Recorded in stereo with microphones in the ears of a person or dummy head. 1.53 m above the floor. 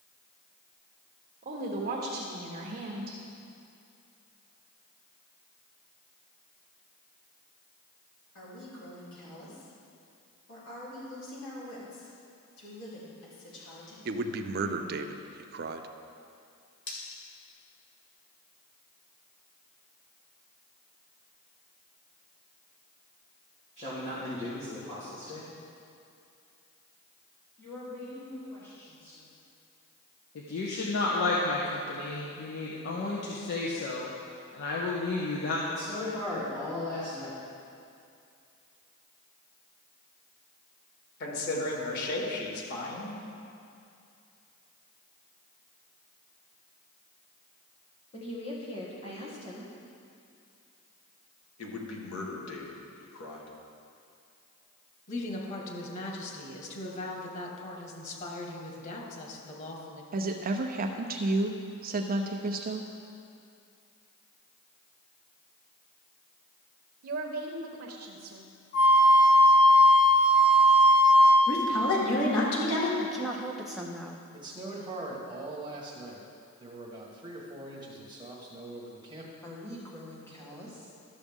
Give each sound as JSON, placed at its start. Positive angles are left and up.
{"t": 1.4, "sound": "a woman speaking", "side_deg": -35, "distance_m": 1.1}
{"t": 8.3, "sound": "a woman speaking", "side_deg": 75, "distance_m": 3.5}
{"t": 14.1, "sound": "a man speaking", "side_deg": -55, "distance_m": 0.6}
{"t": 16.9, "sound": "cutlery clinking", "side_deg": 60, "distance_m": 1.8}
{"t": 23.8, "sound": "a man speaking", "side_deg": 40, "distance_m": 2.0}
{"t": 27.6, "sound": "a woman speaking", "side_deg": 10, "distance_m": 2.0}
{"t": 30.4, "sound": "a woman speaking", "side_deg": 60, "distance_m": 0.9}
{"t": 35.7, "sound": "a man speaking", "side_deg": 20, "distance_m": 2.5}
{"t": 41.2, "sound": "a man speaking", "side_deg": 55, "distance_m": 1.9}
{"t": 48.1, "sound": "a woman speaking", "side_deg": 30, "distance_m": 1.6}
{"t": 51.6, "sound": "a man speaking", "side_deg": 85, "distance_m": 1.5}
{"t": 55.1, "sound": "a woman speaking", "side_deg": 40, "distance_m": 1.6}
{"t": 60.1, "sound": "a woman speaking", "side_deg": -45, "distance_m": 0.7}
{"t": 67.0, "sound": "a woman speaking", "side_deg": -75, "distance_m": 0.9}
{"t": 68.7, "sound": "a flute", "side_deg": 45, "distance_m": 1.6}
{"t": 71.5, "sound": "a woman speaking", "side_deg": 85, "distance_m": 1.8}
{"t": 73.0, "sound": "a woman speaking", "side_deg": 0, "distance_m": 0.7}
{"t": 74.3, "sound": "a man speaking", "side_deg": -20, "distance_m": 1.5}
{"t": 79.4, "sound": "a woman speaking", "side_deg": 15, "distance_m": 1.6}